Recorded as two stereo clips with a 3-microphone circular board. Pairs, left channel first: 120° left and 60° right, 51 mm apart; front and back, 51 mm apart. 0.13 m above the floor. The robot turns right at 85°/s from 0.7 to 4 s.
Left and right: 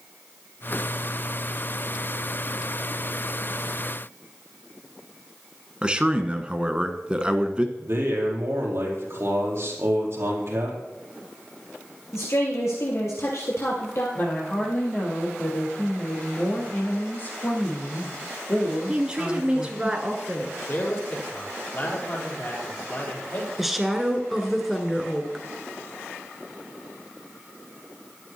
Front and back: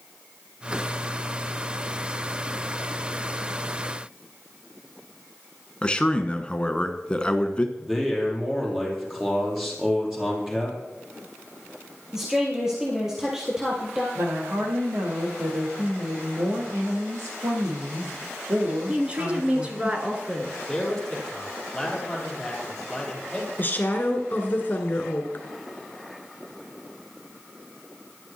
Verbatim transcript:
Assuring them, however, that I would bid. They are more like the claws, O Tomcat. The stranger's fingers touched the top of Doc. But I hardly know whether he made more enemies for me, or he entreated me to write often. There was Pitcock, flat upon his back, and sliding head. The shadow of the Thunder Oak.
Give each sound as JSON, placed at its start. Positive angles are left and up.
{"t": 5.8, "sound": "a man speaking", "azimuth_deg": -30, "distance_m": 1.2}
{"t": 7.8, "sound": "a man speaking", "azimuth_deg": -95, "distance_m": 4.5}
{"t": 12.1, "sound": "a woman speaking", "azimuth_deg": 100, "distance_m": 3.0}
{"t": 14.2, "sound": "a woman speaking", "azimuth_deg": 170, "distance_m": 4.5}
{"t": 18.9, "sound": "a woman speaking", "azimuth_deg": -125, "distance_m": 2.0}
{"t": 20.7, "sound": "a man speaking", "azimuth_deg": 85, "distance_m": 4.5}
{"t": 23.6, "sound": "a woman speaking", "azimuth_deg": 25, "distance_m": 1.9}